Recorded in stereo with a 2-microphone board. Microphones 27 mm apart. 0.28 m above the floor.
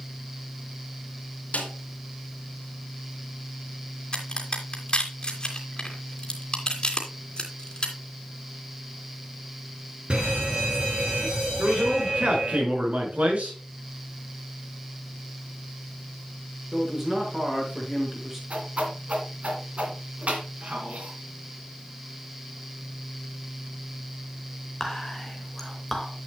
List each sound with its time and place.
1.5 s a snare drum: 70° left (ahead or behind), 2.5 m
4.1 s a crack: 35° left (ahead or behind), 2.5 m
10.1 s a fire alarm: 45° right (ahead or behind), 5.5 m
11.6 s a man speaking: 60° right (ahead or behind), 4.5 m
16.7 s a man speaking: 20° right (ahead or behind), 4.5 m
18.5 s a whoosh: 60° right (ahead or behind), 2.5 m
24.8 s whispering: 5° left (ahead or behind), 4 m